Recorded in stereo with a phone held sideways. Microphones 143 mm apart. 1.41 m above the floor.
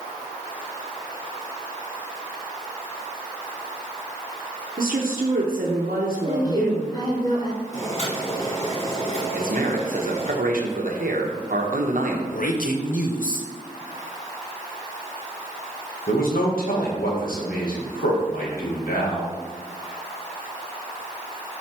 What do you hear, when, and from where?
4.8 s a woman speaking: 85° right, 1.0 m
6.3 s a woman speaking: 30° left (ahead or behind), 0.9 m
7.7 s boiling: 50° left (ahead or behind), 2.5 m
9.3 s a man speaking: 75° right (ahead or behind), 1.1 m
12.3 s a man speaking: 70° left (ahead or behind), 0.9 m
16.1 s a man speaking: 85° left, 1.8 m